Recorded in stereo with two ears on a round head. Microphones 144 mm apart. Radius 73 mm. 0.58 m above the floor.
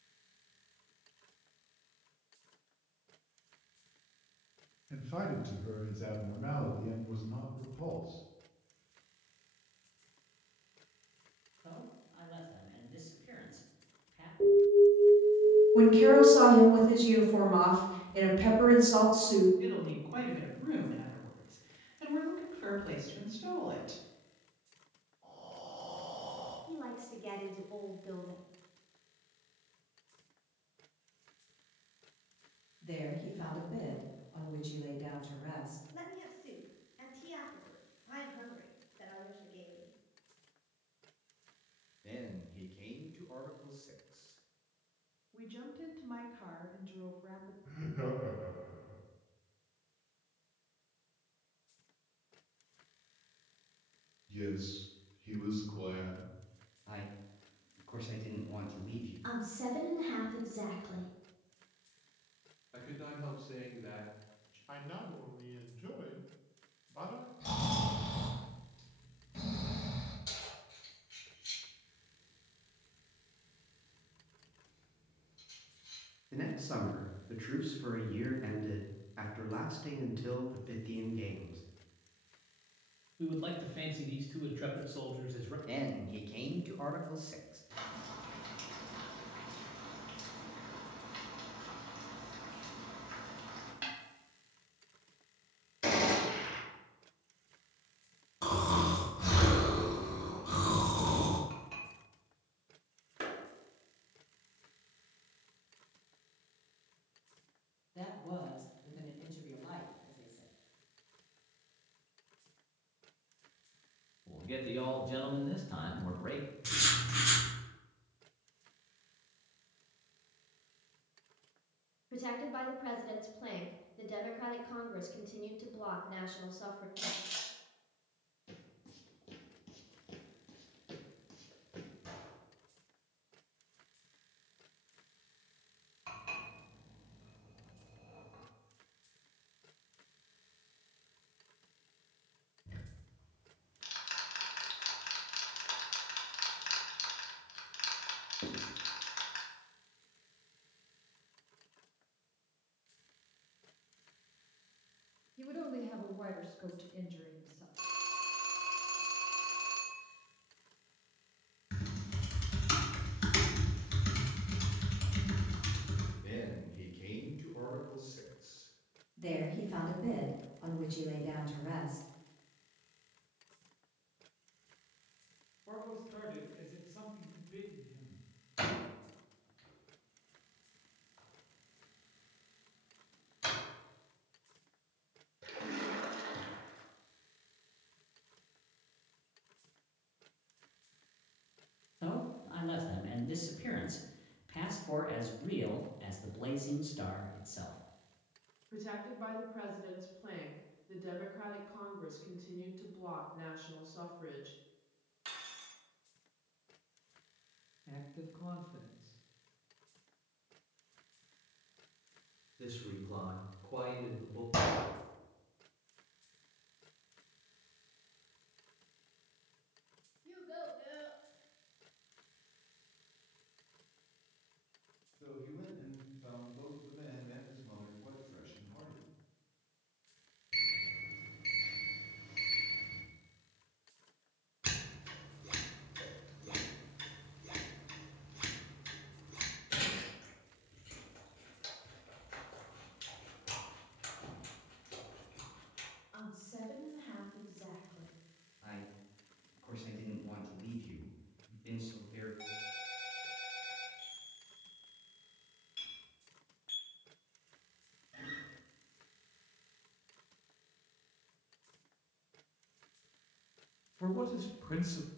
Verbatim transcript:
confided to her his abnormality and was not repulsed. When Caro saw him with his uniform off, in a pepper and salt suit, it'll need quite a bit of room, in other words, and we're looking for a place to install it. He likes to get into old buildings. There he found a bed on which he lay down to rest. Let me have soup and tea afterwards. I'm hungry, said Alyosha gaily. Then he came to Article six. We jumped into my car and drove rapidly. Yes, he was glad. I, of course, I didn't want to leave you. I'm seven and a half exactly. I could not help saying that I not only enjoyed, but I... The next summer, the truce for a year ended after lasting until the Pythian Games. We would like to fancy these two intrepid soldiers as... Then he came to Article six. That was within an inch of your life, as they say. We'll get to y'all gentlemen this time. We're break. Protected by the president's plank, the Democratic Congress continued to block national suffrage. He would only have a wider scope to injure himself. Then he came to Article six. There he found a bed on which he lay down to rest. Fargo started as if something had bitten him. So I left them, and this appearance passed for as real as the blazing star itself. Protected by the president's plank, the Democratic Congress continued to block national suffrage. Act of confidence. This reply quieted the bull. You go, girl. So he went and found both the men and his mother quite fresh and hearty. I'm seven and a half exactly. I, of course, I didn't want to leave you. You've been so very... For what is principle?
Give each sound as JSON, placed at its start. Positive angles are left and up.
{"t": 4.9, "sound": "a man speaking", "side_deg": -15, "distance_m": 0.7}
{"t": 11.6, "sound": "a man speaking", "side_deg": -45, "distance_m": 1.3}
{"t": 14.4, "sound": "an alarm", "side_deg": -5, "distance_m": 1.8}
{"t": 15.7, "sound": "a woman speaking", "side_deg": -40, "distance_m": 1.7}
{"t": 19.6, "sound": "a woman speaking", "side_deg": -45, "distance_m": 1.7}
{"t": 25.2, "sound": "breathing", "side_deg": 20, "distance_m": 1.7}
{"t": 26.7, "sound": "a woman speaking", "side_deg": 15, "distance_m": 0.7}
{"t": 32.8, "sound": "a woman speaking", "side_deg": 40, "distance_m": 1.3}
{"t": 35.9, "sound": "a woman speaking", "side_deg": 45, "distance_m": 1.1}
{"t": 42.0, "sound": "a man speaking", "side_deg": 0, "distance_m": 0.6}
{"t": 45.3, "sound": "a woman speaking", "side_deg": -10, "distance_m": 0.8}
{"t": 47.6, "sound": "laughter", "side_deg": -10, "distance_m": 1.1}
{"t": 54.3, "sound": "a man speaking", "side_deg": -40, "distance_m": 1.5}
{"t": 56.9, "sound": "a man speaking", "side_deg": 35, "distance_m": 1.1}
{"t": 59.2, "sound": "a woman speaking", "side_deg": -25, "distance_m": 0.9}
{"t": 62.7, "sound": "a man speaking", "side_deg": 5, "distance_m": 1.4}
{"t": 64.7, "sound": "a man speaking", "side_deg": 5, "distance_m": 0.8}
{"t": 67.4, "sound": "snoring", "side_deg": 45, "distance_m": 1.4}
{"t": 70.3, "sound": "keys jangling", "side_deg": 25, "distance_m": 1.3}
{"t": 76.3, "sound": "a man speaking", "side_deg": -10, "distance_m": 1.0}
{"t": 83.2, "sound": "a man speaking", "side_deg": -15, "distance_m": 0.8}
{"t": 85.7, "sound": "a man speaking", "side_deg": -5, "distance_m": 0.7}
{"t": 87.7, "sound": "frying", "side_deg": -30, "distance_m": 1.1}
{"t": 93.8, "sound": "a snare drum", "side_deg": -10, "distance_m": 0.7}
{"t": 95.8, "sound": "a gunshot", "side_deg": 55, "distance_m": 1.9}
{"t": 98.4, "sound": "snoring", "side_deg": 20, "distance_m": 0.7}
{"t": 101.5, "sound": "dishes clattering", "side_deg": 0, "distance_m": 1.2}
{"t": 103.2, "sound": "a clap", "side_deg": -45, "distance_m": 1.7}
{"t": 108.0, "sound": "a woman speaking", "side_deg": 30, "distance_m": 0.8}
{"t": 114.3, "sound": "a man speaking", "side_deg": 15, "distance_m": 0.8}
{"t": 116.6, "sound": "writing", "side_deg": -5, "distance_m": 1.5}
{"t": 122.1, "sound": "a woman speaking", "side_deg": 35, "distance_m": 0.8}
{"t": 127.0, "sound": "crumpling", "side_deg": 5, "distance_m": 1.2}
{"t": 128.5, "sound": "footsteps", "side_deg": 40, "distance_m": 1.5}
{"t": 132.0, "sound": "a gunshot", "side_deg": 10, "distance_m": 1.8}
{"t": 136.1, "sound": "dishes clattering", "side_deg": -35, "distance_m": 1.3}
{"t": 142.7, "sound": "ticking", "side_deg": 50, "distance_m": 0.6}
{"t": 148.4, "sound": "writing", "side_deg": 75, "distance_m": 0.7}
{"t": 155.4, "sound": "a woman speaking", "side_deg": 0, "distance_m": 0.8}
{"t": 157.8, "sound": "a phone ringing", "side_deg": -25, "distance_m": 0.6}
{"t": 161.7, "sound": "typing on a keyboard", "side_deg": 65, "distance_m": 0.8}
{"t": 166.2, "sound": "a man speaking", "side_deg": 55, "distance_m": 1.1}
{"t": 169.2, "sound": "a woman speaking", "side_deg": 5, "distance_m": 1.1}
{"t": 175.7, "sound": "a man speaking", "side_deg": 5, "distance_m": 1.8}
{"t": 178.6, "sound": "a door slam", "side_deg": 25, "distance_m": 1.9}
{"t": 185.4, "sound": "a splash", "side_deg": -65, "distance_m": 0.6}
{"t": 192.0, "sound": "a man speaking", "side_deg": 35, "distance_m": 0.8}
{"t": 198.7, "sound": "a woman speaking", "side_deg": -20, "distance_m": 1.2}
{"t": 205.2, "sound": "cutlery clinking", "side_deg": -40, "distance_m": 0.8}
{"t": 207.9, "sound": "a man speaking", "side_deg": 20, "distance_m": 0.7}
{"t": 212.6, "sound": "a man speaking", "side_deg": -50, "distance_m": 1.1}
{"t": 214.5, "sound": "a gunshot", "side_deg": 20, "distance_m": 1.2}
{"t": 220.2, "sound": "a child speaking", "side_deg": -15, "distance_m": 0.8}
{"t": 225.2, "sound": "a man speaking", "side_deg": 45, "distance_m": 1.6}
{"t": 230.5, "sound": "a sliding door", "side_deg": 0, "distance_m": 1.1}
{"t": 234.6, "sound": "scissors", "side_deg": -10, "distance_m": 0.7}
{"t": 239.7, "sound": "chewing", "side_deg": 60, "distance_m": 1.1}
{"t": 246.1, "sound": "a woman speaking", "side_deg": 25, "distance_m": 2.0}
{"t": 248.6, "sound": "a man speaking", "side_deg": 45, "distance_m": 1.9}
{"t": 252.4, "sound": "a ringtone", "side_deg": 35, "distance_m": 0.9}
{"t": 254.0, "sound": "a chime", "side_deg": 20, "distance_m": 2.0}
{"t": 255.8, "sound": "a clink", "side_deg": 50, "distance_m": 1.5}
{"t": 258.1, "sound": "a guitar", "side_deg": -45, "distance_m": 1.1}
{"t": 264.0, "sound": "a man speaking", "side_deg": 20, "distance_m": 0.7}